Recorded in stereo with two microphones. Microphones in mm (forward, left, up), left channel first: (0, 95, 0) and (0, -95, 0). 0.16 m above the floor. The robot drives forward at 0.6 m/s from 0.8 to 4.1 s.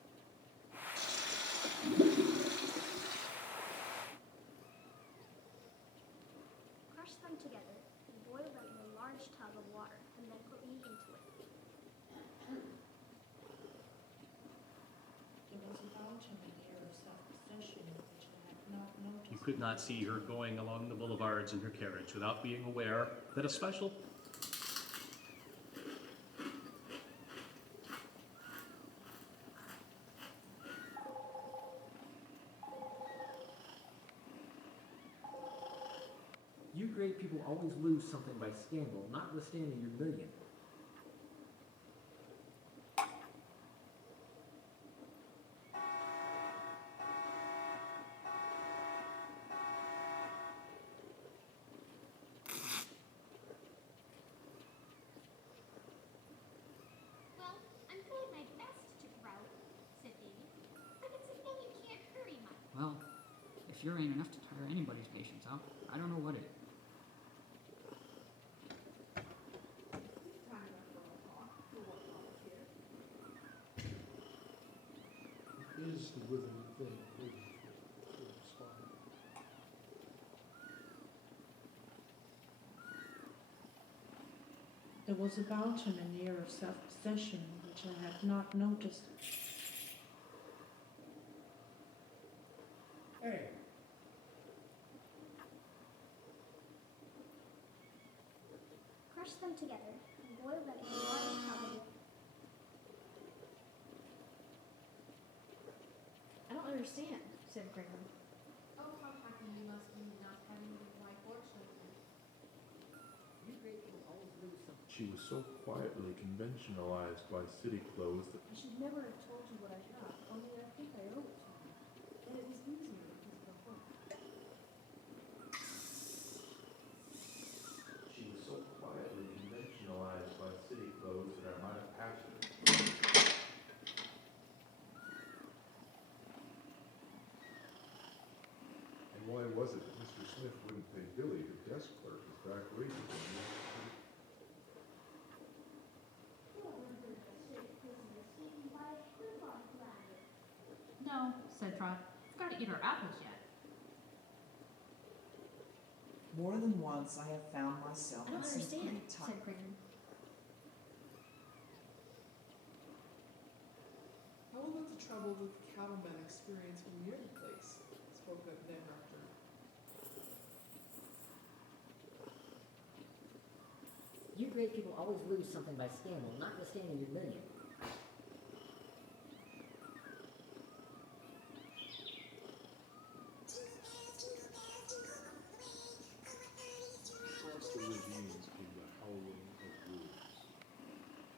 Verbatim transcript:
Crush them together and boil them in a large tub of water, and then put meat into it. There was a fountain here of self-possession which I had not noticed. You could not see her going along the boulevards in her carriage without being aware that a special You great people always lose something by scandal, notwithstanding your million. Well, I'm doing my best to grout, said Davy. But it's a thing you can't hurry much. Well, if you're ain't enough to tire anybody's patience out, I don't know what it is. Is the withering thing waiting for the spine? There was about him an air of self-possession which I had not noticed. Hey. Crush them together and boil them in a large tub of water. I don't understand, said Gringo. Oh, how happy you must be not having been my fortune. You great people always lose something. She was so quietly conventionalized by city clothes that I should never have told you what I got, only I think I owe it to you. And it was easier because of the hook. She was so quietly conventionalized by city clothes that I might have passed her. Why was it that Mister Smith wouldn't pay Billy, the desk clerk, his back wages? No, said Trot. We've got to eat our apples yet. More than once I have found myself I don't understand, said Cricket. How about the trouble that the cattlemen experience when near the place? Spoke up then after. You great people always lose something by scandal, notwithstanding your million. Across the ravines came the howling of wolves.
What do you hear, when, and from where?
1.0 s a toilet flushing: 60° right (ahead or behind), 1.3 m; by 3.3 s 55° right (ahead or behind), 1.4 m
6.9 s a woman speaking: 5° left (ahead or behind), 1.4 m
12.1 s a cough: 30° left (ahead or behind), 7.5 m
15.5 s a woman speaking: 30° right (ahead or behind), 2.5 m
19.3 s a man speaking: 5° right (ahead or behind), 1.3 m
24.0 s chewing: centre (ahead or behind), 0.9 m
31.0 s a phone ringing: 10° right (ahead or behind), 3.5 m
36.7 s a man speaking: 10° left (ahead or behind), 2 m
43.0 s dripping: 5° left (ahead or behind), 0.9 m
45.7 s a buzzer: 70° left (ahead or behind), 3 m
52.5 s tearing paper: 5° right (ahead or behind), 0.6 m
57.4 s a woman speaking: 5° left (ahead or behind), 1.2 m
62.7 s a man speaking: 25° right (ahead or behind), 1.2 m
68.7 s running footsteps: 75° right (ahead or behind), 1.1 m; by 70.1 s 5° right (ahead or behind), 1.5 m
70.2 s a woman speaking: centre (ahead or behind), 3.5 m
73.8 s a thud: 45° left (ahead or behind), 7 m
75.6 s a man speaking: 25° left (ahead or behind), 3 m
79.3 s dripping: 10° left (ahead or behind), 1.4 m
85.1 s a woman speaking: 5° left (ahead or behind), 3.5 m
89.2 s keys jangling: 75° left (ahead or behind), 4 m
93.2 s a man speaking: 30° right (ahead or behind), 3 m
99.1 s a woman speaking: 25° right (ahead or behind), 2.5 m
100.8 s a blender: 30° right (ahead or behind), 0.9 m
106.5 s a woman speaking: 5° right (ahead or behind), 3 m
108.8 s a woman speaking: 25° left (ahead or behind), 8 m
113.4 s a man speaking: 10° right (ahead or behind), 3 m
114.9 s a man speaking: 45° left (ahead or behind), 1.7 m
118.5 s a woman speaking: 25° left (ahead or behind), 4.5 m
124.1 s dripping: 65° right (ahead or behind), 1.0 m
125.5 s a running tap: 10° right (ahead or behind), 6 m
128.1 s a man speaking: 5° left (ahead or behind), 8 m
132.4 s a door slam: 50° right (ahead or behind), 1.3 m
139.1 s a man speaking: 40° left (ahead or behind), 5 m
142.9 s an explosion: 5° left (ahead or behind), 5.5 m
146.5 s a woman speaking: 15° left (ahead or behind), 7.5 m
151.0 s a woman speaking: 20° right (ahead or behind), 1.7 m
156.3 s a woman speaking: 15° left (ahead or behind), 3.5 m
158.3 s a woman speaking: 35° right (ahead or behind), 2.5 m
164.5 s a woman speaking: 55° left (ahead or behind), 4.5 m
169.9 s keys jangling: 20° left (ahead or behind), 5.5 m
174.3 s a man speaking: 30° left (ahead or behind), 2.5 m
177.8 s a gunshot: 5° right (ahead or behind), 7.5 m
181.8 s a bird: 20° left (ahead or behind), 6.5 m
183.5 s singing: 60° left (ahead or behind), 3 m
187.4 s a man speaking: 25° right (ahead or behind), 2 m